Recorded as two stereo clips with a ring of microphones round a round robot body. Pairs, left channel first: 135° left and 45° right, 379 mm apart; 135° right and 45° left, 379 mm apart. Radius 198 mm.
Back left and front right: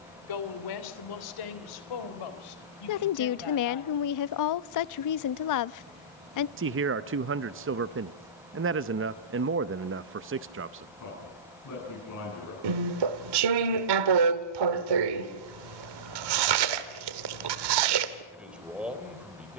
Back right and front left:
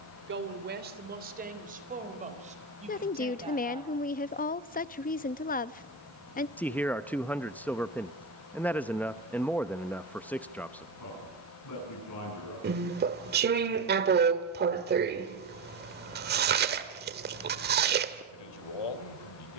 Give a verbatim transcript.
Going west, the Mustang was foremost. You Nothing due to the man whom we have all such reason to love. And see here are two hundred silver pennies, and that is enough, and more than enough, for six drops of... Oh, let me blind your eyes. Chewing apple, part three.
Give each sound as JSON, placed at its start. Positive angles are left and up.
{"t": 0.2, "sound": "a woman speaking", "azimuth_deg": 105, "distance_m": 2.5}
{"t": 2.9, "sound": "a woman speaking", "azimuth_deg": 160, "distance_m": 0.7}
{"t": 6.6, "sound": "a man speaking", "azimuth_deg": -55, "distance_m": 0.7}
{"t": 11.0, "sound": "a man speaking", "azimuth_deg": -175, "distance_m": 8.0}
{"t": 12.6, "sound": "chewing", "azimuth_deg": -20, "distance_m": 1.2}
{"t": 18.3, "sound": "a man speaking", "azimuth_deg": -130, "distance_m": 3.5}